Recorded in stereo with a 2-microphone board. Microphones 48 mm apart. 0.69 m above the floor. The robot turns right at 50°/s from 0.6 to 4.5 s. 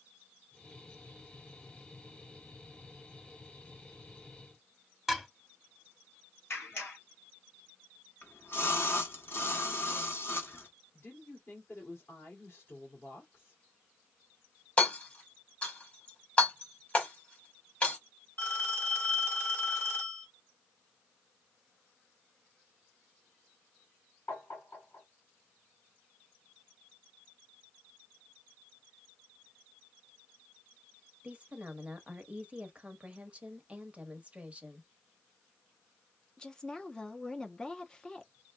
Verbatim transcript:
Didn't you think that it was I who stole the box? These phenomena are easy of comprehension and demonstration. Just now, though, we're in a bad fix.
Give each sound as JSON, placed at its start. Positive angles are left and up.
{"t": 5.1, "sound": "dishes clattering", "side_deg": 0, "distance_m": 1.1}
{"t": 6.5, "sound": "a clap", "side_deg": 55, "distance_m": 2.5}
{"t": 8.2, "sound": "a splash", "side_deg": 55, "distance_m": 1.2}
{"t": 10.9, "sound": "a woman speaking", "side_deg": 45, "distance_m": 2.0}
{"t": 14.8, "sound": "hammering", "side_deg": 30, "distance_m": 2.0}
{"t": 18.4, "sound": "a phone ringing", "side_deg": 50, "distance_m": 2.5}
{"t": 24.3, "sound": "tapping", "side_deg": 55, "distance_m": 3.0}
{"t": 31.2, "sound": "a woman speaking", "side_deg": -25, "distance_m": 1.0}
{"t": 36.4, "sound": "a woman speaking", "side_deg": 15, "distance_m": 0.7}